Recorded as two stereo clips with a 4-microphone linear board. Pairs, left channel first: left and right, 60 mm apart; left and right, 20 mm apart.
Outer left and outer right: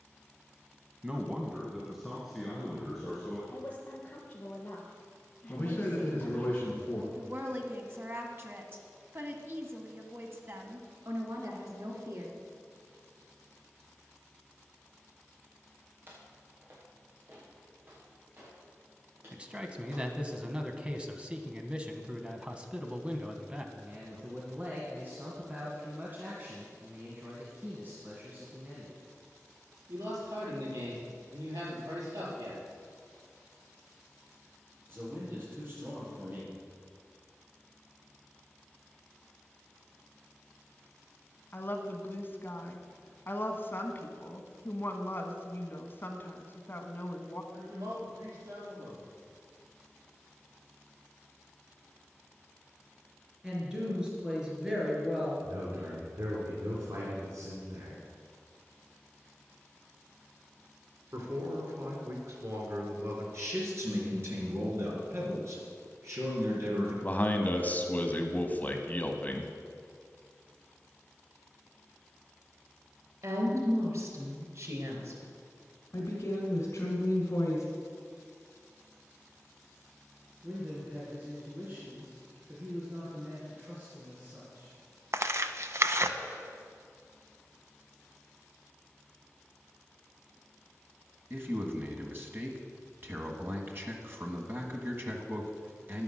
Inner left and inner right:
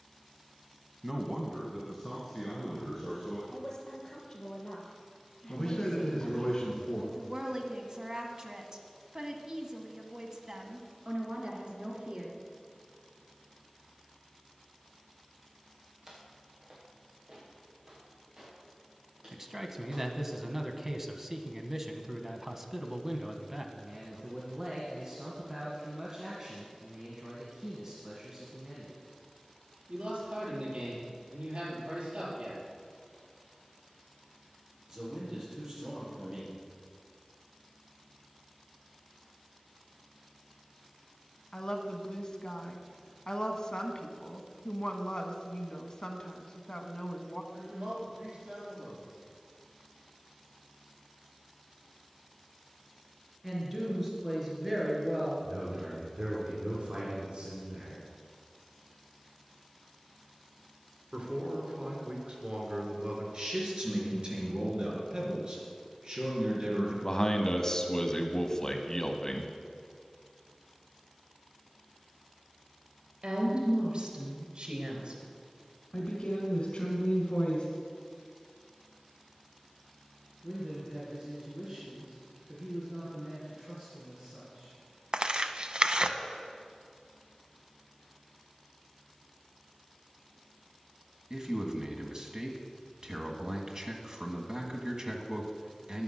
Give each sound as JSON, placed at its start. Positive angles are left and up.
{"t": 1.0, "sound": "a man speaking", "side_deg": -20, "distance_m": 1.1}
{"t": 3.5, "sound": "a woman speaking", "side_deg": 20, "distance_m": 4.0}
{"t": 5.5, "sound": "a man speaking", "side_deg": 20, "distance_m": 2.5}
{"t": 7.2, "sound": "a woman speaking", "side_deg": -40, "distance_m": 1.7}
{"t": 11.1, "sound": "a woman speaking", "side_deg": -65, "distance_m": 2.5}
{"t": 16.1, "sound": "footsteps", "side_deg": -35, "distance_m": 4.5}
{"t": 19.3, "sound": "a man speaking", "side_deg": -15, "distance_m": 1.2}
{"t": 23.8, "sound": "a man speaking", "side_deg": -30, "distance_m": 1.9}
{"t": 29.9, "sound": "a man speaking", "side_deg": -75, "distance_m": 5.0}
{"t": 34.9, "sound": "a man speaking", "side_deg": -35, "distance_m": 4.5}
{"t": 41.5, "sound": "a woman speaking", "side_deg": 35, "distance_m": 1.4}
{"t": 47.5, "sound": "a man speaking", "side_deg": -80, "distance_m": 6.0}
{"t": 53.4, "sound": "a woman speaking", "side_deg": -10, "distance_m": 4.0}
{"t": 55.4, "sound": "a man speaking", "side_deg": -60, "distance_m": 3.0}
{"t": 61.1, "sound": "a man speaking", "side_deg": -60, "distance_m": 3.0}
{"t": 63.3, "sound": "a man speaking", "side_deg": -45, "distance_m": 4.0}
{"t": 67.0, "sound": "a man speaking", "side_deg": 30, "distance_m": 1.1}
{"t": 73.2, "sound": "a woman speaking", "side_deg": -60, "distance_m": 3.0}
{"t": 75.9, "sound": "a woman speaking", "side_deg": 50, "distance_m": 2.0}
{"t": 80.4, "sound": "a man speaking", "side_deg": -35, "distance_m": 3.5}
{"t": 85.1, "sound": "tearing paper", "side_deg": -50, "distance_m": 0.6}
{"t": 91.3, "sound": "a man speaking", "side_deg": -35, "distance_m": 1.4}